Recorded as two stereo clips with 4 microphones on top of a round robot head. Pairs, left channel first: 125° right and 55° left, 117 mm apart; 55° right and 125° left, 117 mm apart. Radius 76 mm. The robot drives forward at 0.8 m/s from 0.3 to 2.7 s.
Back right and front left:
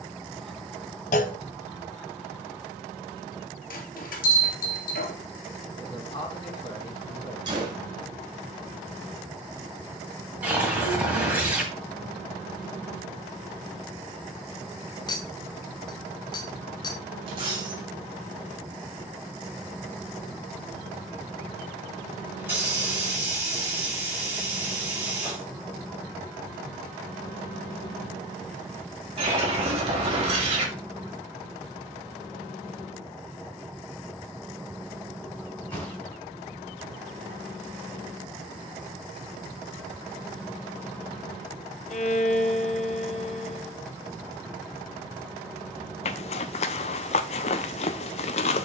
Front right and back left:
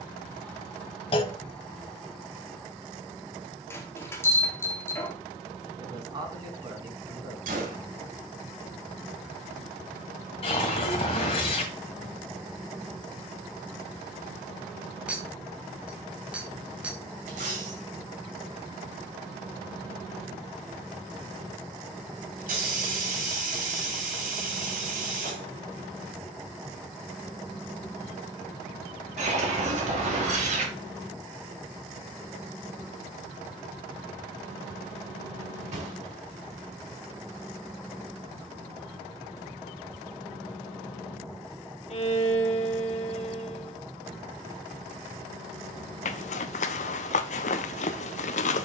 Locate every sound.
1.1 s a clunk: 100° right, 0.6 m; by 1.4 s 120° right, 0.7 m
3.7 s a bell: 125° right, 1.6 m
5.8 s a man speaking: straight behind, 3.5 m
7.5 s a gunshot: 105° left, 1.6 m
10.4 s a whoosh: 20° right, 2 m
15.1 s a clink: 160° right, 0.6 m
17.3 s a dropped coin: 105° left, 2 m
22.4 s a hiss: 130° left, 4 m
29.2 s a whoosh: 100° left, 2.5 m
35.7 s a thud: 160° left, 4.5 m
41.9 s a violin: 95° right, 1.1 m
46.0 s a zipper: 85° right, 0.5 m